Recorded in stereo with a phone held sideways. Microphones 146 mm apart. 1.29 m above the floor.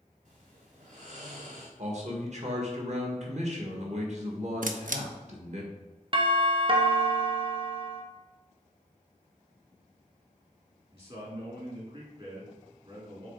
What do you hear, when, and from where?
0.2 s snoring: 60° right (ahead or behind), 2 m
1.8 s a man speaking: 55° right (ahead or behind), 1.6 m
4.6 s a camera shutter: 70° right (ahead or behind), 0.6 m
6.1 s a doorbell: 35° right (ahead or behind), 0.8 m
10.9 s a man speaking: 40° right (ahead or behind), 3 m